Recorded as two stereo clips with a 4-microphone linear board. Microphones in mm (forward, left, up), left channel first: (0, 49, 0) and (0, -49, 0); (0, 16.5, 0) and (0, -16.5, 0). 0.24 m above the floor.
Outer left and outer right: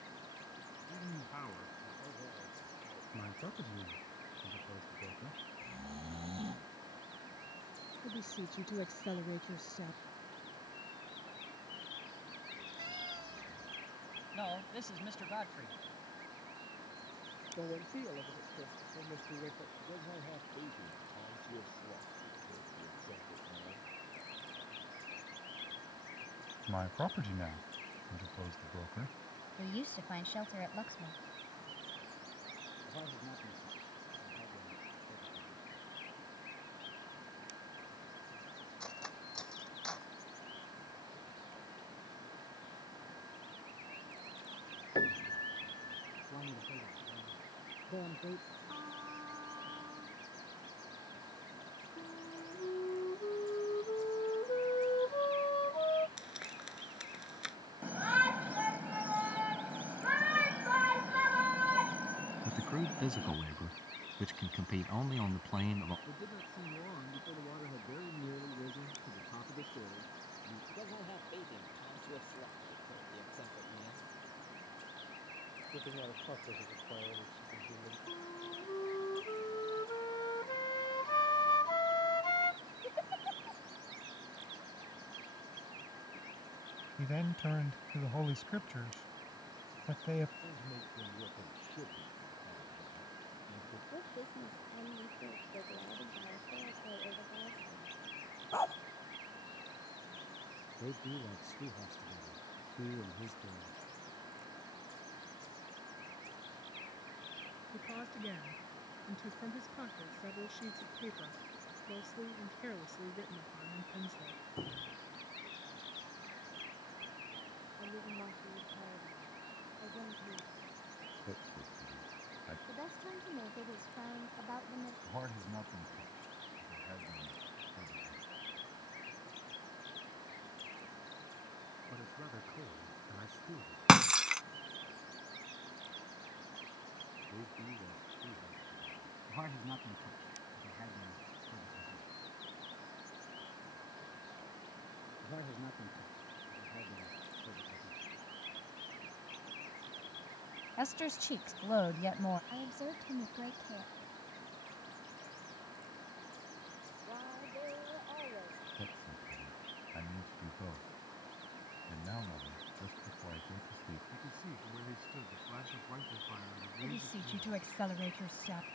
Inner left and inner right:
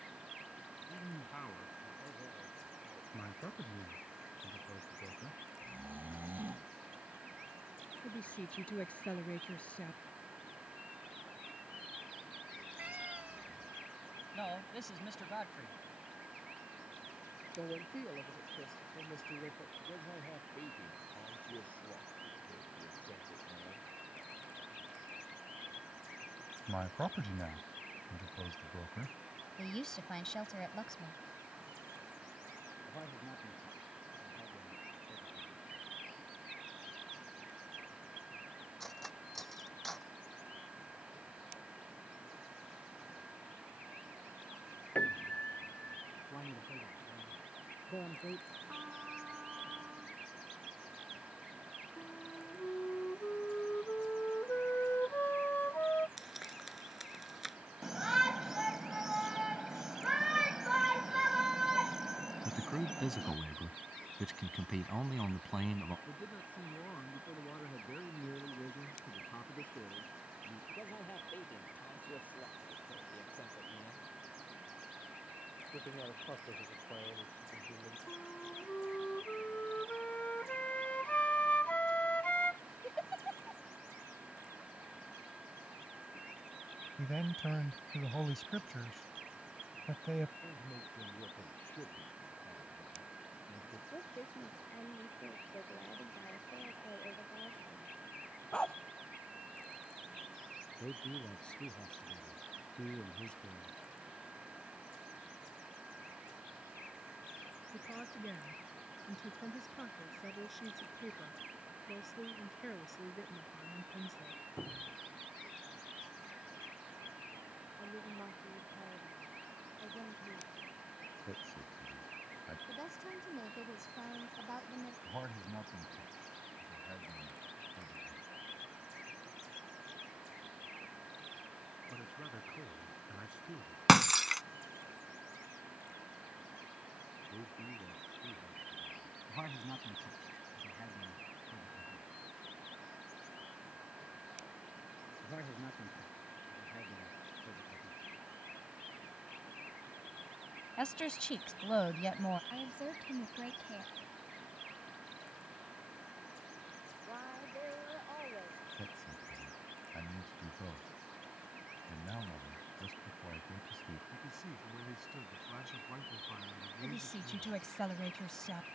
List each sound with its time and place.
0.9 s a man speaking: 40° left (ahead or behind); by 3.0 s 5° right (ahead or behind)
3.1 s a man speaking: 55° left (ahead or behind)
5.6 s snoring: 80° right
8.0 s a woman speaking: 45° left (ahead or behind)
12.5 s a cat meowing: 60° right (ahead or behind)
14.3 s a man speaking: 5° left (ahead or behind)
17.6 s a woman speaking: 20° left (ahead or behind)
19.8 s a man speaking: 55° left (ahead or behind)
26.7 s a man speaking: 5° left (ahead or behind)
29.6 s a woman speaking: 20° left (ahead or behind)
32.9 s a man speaking: 50° left (ahead or behind)
38.8 s cutlery clinking: 10° left (ahead or behind)
45.0 s a piano: 45° left (ahead or behind)
46.3 s a man speaking: 85° left
48.7 s a trumpet: 40° right (ahead or behind)
52.0 s a flute: 75° left (ahead or behind)
56.2 s frying: 5° right (ahead or behind)
57.8 s a shout: 20° right (ahead or behind)
62.5 s a man speaking: 5° right (ahead or behind)
66.1 s a man speaking: 55° left (ahead or behind)
70.7 s a man speaking: 65° left (ahead or behind)
75.7 s a man speaking: 80° left
78.1 s a flute: 55° left (ahead or behind)
82.8 s a giggle: 20° left (ahead or behind)
87.0 s a man speaking: 5° left (ahead or behind)
90.4 s a man speaking: 80° left
93.9 s a woman speaking: 70° left (ahead or behind)
98.5 s a dog barking: 30° left (ahead or behind)
100.8 s a man speaking: 30° left (ahead or behind)
107.7 s a woman speaking: centre (ahead or behind)
114.6 s a squeak: 35° left (ahead or behind)
117.8 s a woman speaking: 50° right (ahead or behind)
121.3 s a man speaking: 15° left (ahead or behind)
122.7 s a woman speaking: 10° right (ahead or behind)
125.0 s a man speaking: 25° right (ahead or behind)
131.9 s a man speaking: 35° right (ahead or behind)
133.9 s breaking glass: 5° right (ahead or behind)
137.3 s a man speaking: 10° right (ahead or behind)
139.3 s a man speaking: 15° right (ahead or behind)
145.2 s a man speaking: 55° left (ahead or behind)
150.8 s a woman speaking: 30° left (ahead or behind)
152.5 s a woman speaking: 40° right (ahead or behind)
157.1 s a woman speaking: 70° right (ahead or behind)
158.8 s a man speaking: 20° left (ahead or behind)
164.1 s a man speaking: 15° right (ahead or behind)
166.8 s a woman speaking: 15° left (ahead or behind)